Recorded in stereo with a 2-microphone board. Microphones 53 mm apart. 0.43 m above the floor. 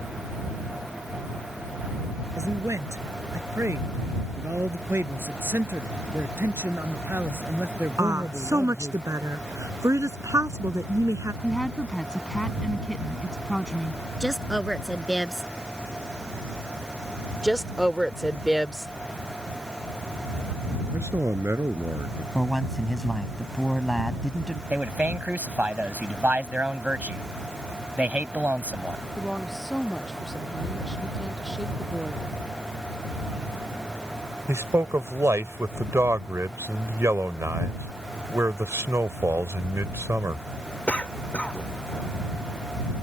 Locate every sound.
2.4 s a man speaking: 55° right (ahead or behind); by 9.0 s 35° right (ahead or behind)
8.0 s a woman speaking: 65° right (ahead or behind)
11.4 s a woman speaking: 10° left (ahead or behind)
14.2 s a woman speaking: centre (ahead or behind)
17.4 s a woman speaking: 5° right (ahead or behind)
20.9 s a man speaking: 55° right (ahead or behind)
22.4 s a man speaking: centre (ahead or behind)
24.7 s a man speaking: 30° right (ahead or behind)
29.2 s a woman speaking: centre (ahead or behind)
34.5 s a man speaking: 55° right (ahead or behind)
40.9 s a cough: 25° left (ahead or behind)